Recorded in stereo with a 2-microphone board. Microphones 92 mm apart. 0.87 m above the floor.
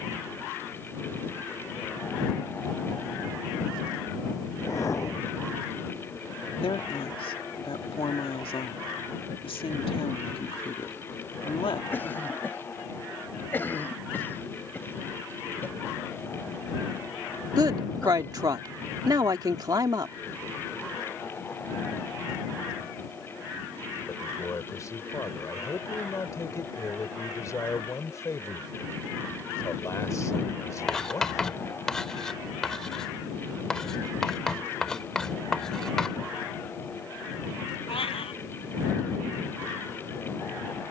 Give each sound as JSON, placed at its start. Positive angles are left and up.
{"t": 4.5, "sound": "a whoosh", "side_deg": 35}
{"t": 6.5, "sound": "a woman speaking", "side_deg": 75}
{"t": 11.9, "sound": "a cough", "side_deg": 20}
{"t": 17.6, "sound": "a woman speaking", "side_deg": -45}
{"t": 24.1, "sound": "a man speaking", "side_deg": 35}
{"t": 30.9, "sound": "writing", "side_deg": 5}
{"t": 37.9, "sound": "a cat meowing", "side_deg": 85}